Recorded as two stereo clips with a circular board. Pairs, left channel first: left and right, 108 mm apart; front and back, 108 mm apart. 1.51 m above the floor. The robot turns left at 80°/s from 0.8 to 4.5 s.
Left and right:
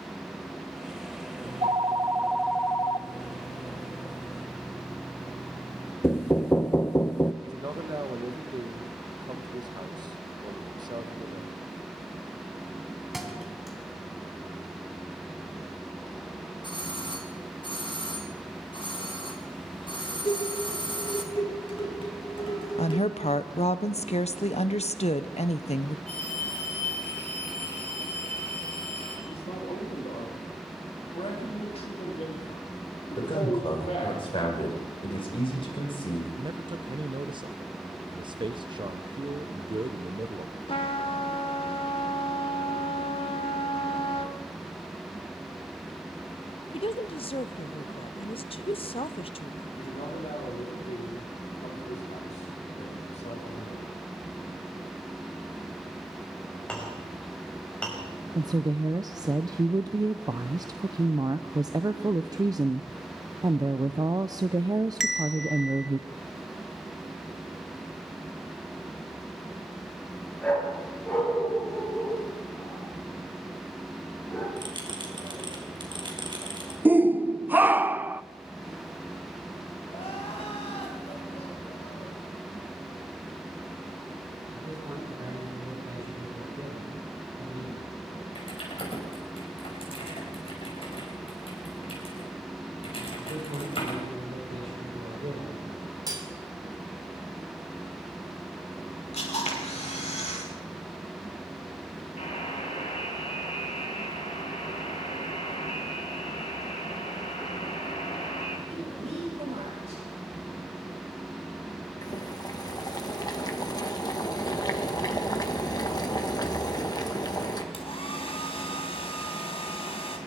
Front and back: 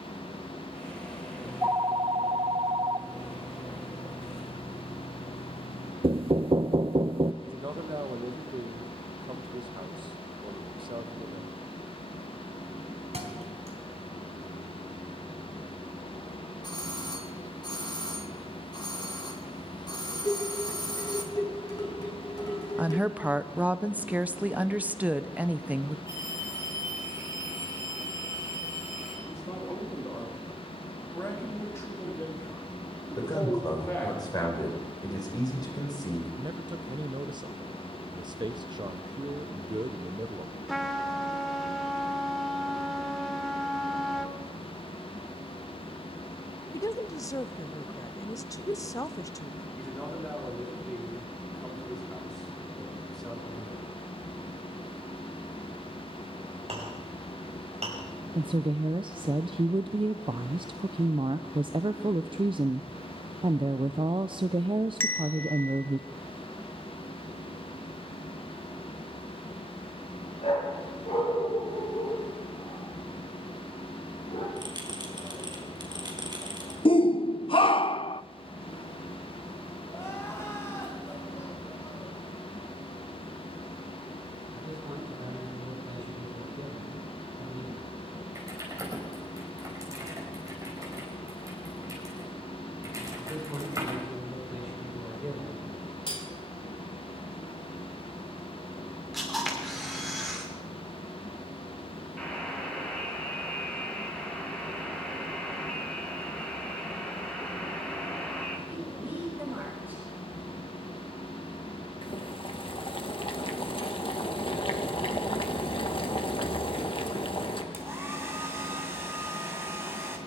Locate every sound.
1.4 s a phone ringing: 105° right, 0.9 m; by 5.9 s 15° left, 0.9 m
6.0 s knocking: 155° left, 0.8 m
7.4 s a man speaking: 140° right, 1.6 m
13.1 s a thud: straight behind, 3.5 m
16.6 s a doorbell: 50° left, 2.5 m
20.2 s dishes clattering: 55° left, 6 m
22.8 s a woman speaking: 105° left, 0.9 m
26.1 s a phone ringing: 115° right, 6 m
29.2 s a man speaking: 65° left, 3.5 m
33.2 s a man speaking: 50° left, 5 m
36.4 s a man speaking: 135° right, 0.8 m
40.7 s a trumpet: 90° left, 1.8 m
46.7 s a woman speaking: 60° left, 0.7 m
49.8 s a man speaking: 85° left, 4 m
56.7 s a clink: 170° left, 6 m
58.4 s a woman speaking: 145° right, 0.5 m
65.0 s a bell: 10° right, 1.3 m
70.4 s a dog barking: 15° left, 8 m
74.6 s a bell: 135° right, 4 m
76.8 s a shout: 20° right, 0.6 m
79.9 s crying: 65° left, 5.5 m
84.5 s a man speaking: 145° right, 6.5 m
88.3 s typing on a keyboard: 120° left, 5.5 m
93.2 s a man speaking: 95° right, 6 m
96.1 s cutlery clinking: 35° right, 2.5 m
99.1 s a camera shutter: 90° left, 6 m
102.2 s a buzzer: 75° left, 6.5 m
108.7 s a woman speaking: 110° right, 7.5 m
112.0 s boiling: 35° left, 1.7 m
117.7 s a hair dryer: 115° left, 3 m